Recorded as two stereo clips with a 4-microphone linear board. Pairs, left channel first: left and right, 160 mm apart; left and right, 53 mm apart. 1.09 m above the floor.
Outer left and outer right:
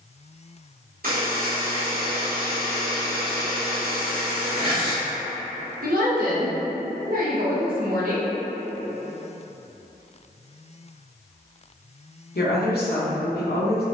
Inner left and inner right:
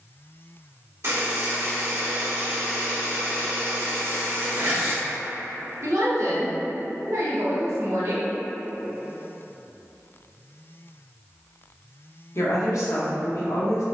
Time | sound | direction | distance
1.0 | a buzzer | 65° right (ahead or behind) | 1.3 m
5.8 | a woman speaking | 60° right (ahead or behind) | 1.0 m
12.3 | a woman speaking | 80° left | 1.0 m